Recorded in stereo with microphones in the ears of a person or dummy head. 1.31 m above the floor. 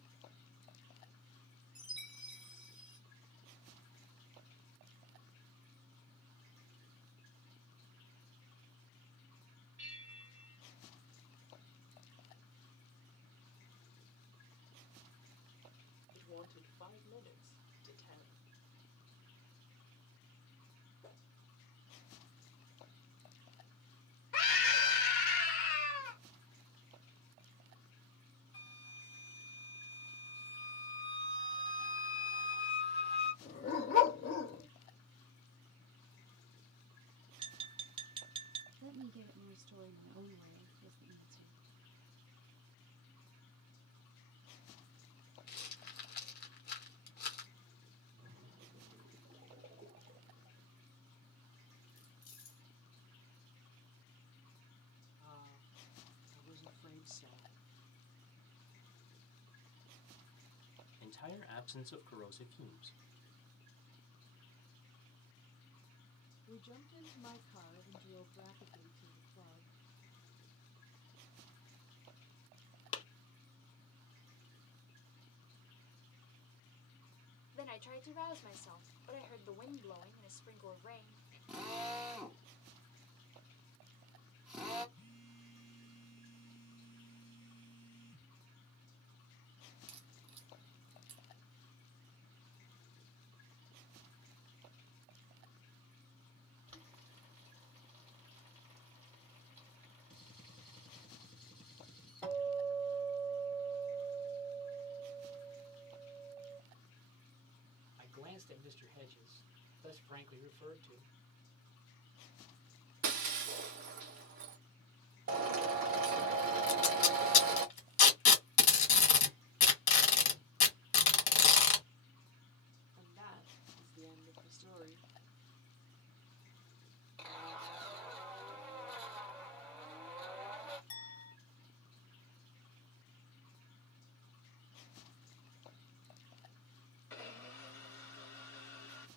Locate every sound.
1.8 s a chime: centre (ahead or behind), 0.9 m
9.8 s a bell: 15° right (ahead or behind), 1.4 m
16.1 s a woman speaking: 55° left (ahead or behind), 1.2 m
21.0 s a whoosh: 15° left (ahead or behind), 0.5 m
24.3 s a scream: 55° left (ahead or behind), 1.2 m
28.5 s a flute: 35° left (ahead or behind), 1.4 m
33.4 s a dog barking: 45° left (ahead or behind), 1.4 m
37.4 s tapping: 30° right (ahead or behind), 0.5 m
38.8 s a woman speaking: 65° right (ahead or behind), 0.5 m
45.5 s a rattle: 45° left (ahead or behind), 0.9 m
48.1 s a splash: 35° right (ahead or behind), 0.9 m
51.9 s keys jangling: 55° left (ahead or behind), 1.4 m
55.2 s a woman speaking: 40° left (ahead or behind), 1.1 m
61.0 s a man speaking: 60° left (ahead or behind), 1.1 m
66.5 s a woman speaking: 30° left (ahead or behind), 0.6 m
72.9 s a clap: 35° left (ahead or behind), 1.1 m
77.5 s a woman speaking: 45° left (ahead or behind), 0.9 m
81.5 s a drill: 5° right (ahead or behind), 1.1 m
85.0 s a phone buzzing: 45° right (ahead or behind), 1.1 m
89.9 s a crack: 35° right (ahead or behind), 0.6 m
96.7 s boiling: 10° right (ahead or behind), 1.4 m
100.1 s a gunshot: 5° left (ahead or behind), 0.8 m
102.2 s a guitar: 5° left (ahead or behind), 1.5 m
108.0 s a man speaking: 15° right (ahead or behind), 1.3 m
113.0 s breaking glass: 45° right (ahead or behind), 0.6 m
115.3 s a drill: 45° right (ahead or behind), 0.6 m
116.7 s tape being pulled: 50° left (ahead or behind), 1.6 m
123.0 s a woman speaking: 20° right (ahead or behind), 1.3 m
127.2 s a zipper: 5° right (ahead or behind), 1.5 m
130.9 s a clink: 55° left (ahead or behind), 1.4 m
137.1 s a blender: 10° left (ahead or behind), 1.2 m